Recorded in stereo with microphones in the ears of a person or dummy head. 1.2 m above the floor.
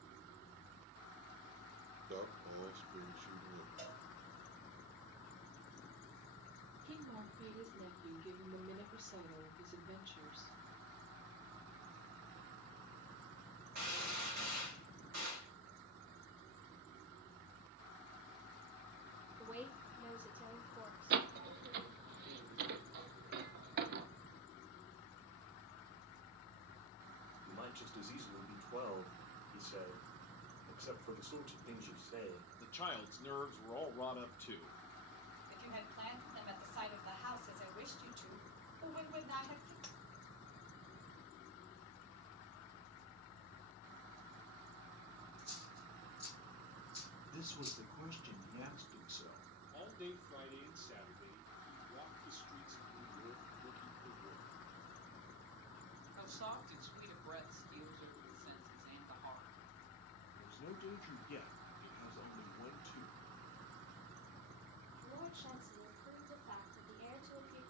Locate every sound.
2.1 s a man speaking: 40° right (ahead or behind), 0.9 m
3.8 s a cowbell: 40° right (ahead or behind), 3 m
6.8 s a woman speaking: 45° right (ahead or behind), 2.5 m
13.8 s a gunshot: 50° right (ahead or behind), 2.0 m
19.4 s a woman speaking: 10° right (ahead or behind), 0.6 m
21.1 s a door slam: 55° right (ahead or behind), 0.5 m
27.4 s a man speaking: 55° right (ahead or behind), 3 m
32.6 s a man speaking: 10° left (ahead or behind), 0.7 m
35.5 s a woman speaking: 65° right (ahead or behind), 3 m
39.8 s tapping: 35° right (ahead or behind), 1.6 m
45.4 s a dropped coin: 30° right (ahead or behind), 3 m
47.3 s a man speaking: 20° right (ahead or behind), 2 m
49.7 s a man speaking: 10° right (ahead or behind), 0.9 m
56.2 s a woman speaking: 85° right, 1.1 m
60.4 s a man speaking: 50° left (ahead or behind), 0.7 m
65.0 s a woman speaking: 80° right, 1.8 m